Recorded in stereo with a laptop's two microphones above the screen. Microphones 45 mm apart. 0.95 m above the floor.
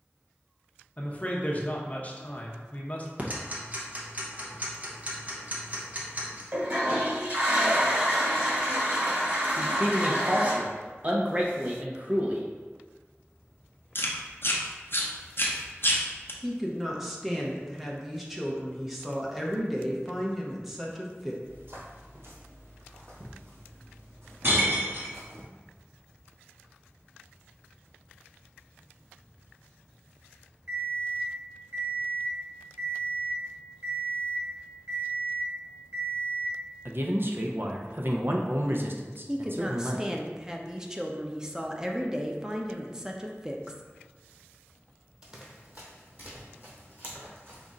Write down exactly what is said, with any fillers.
I'm afraid there's not much time. We must... Treated him harshly, ungratefully, and cruelly. He could not stand it to have these children he saw every day find him in such a fit. A given straight wire having one ohm resistance. He could not stand it to have these children he saw every day find him in such a fix.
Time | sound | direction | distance
1.0 | a man speaking | 30° left (ahead or behind) | 0.7 m
3.2 | ticking | 35° right (ahead or behind) | 0.7 m
6.5 | a toilet flushing | 40° right (ahead or behind) | 1.9 m
9.6 | a man speaking | 30° right (ahead or behind) | 0.8 m
13.9 | chewing | 50° left (ahead or behind) | 0.7 m
16.4 | a woman speaking | 5° right (ahead or behind) | 0.6 m
21.4 | footsteps | 45° right (ahead or behind) | 1.4 m
24.4 | breaking glass | 50° right (ahead or behind) | 1.6 m
30.7 | an alarm clock | 55° right (ahead or behind) | 1.9 m
36.9 | a man speaking | 55° right (ahead or behind) | 0.6 m
39.3 | a woman speaking | 15° right (ahead or behind) | 0.6 m
45.2 | running footsteps | 20° right (ahead or behind) | 1.3 m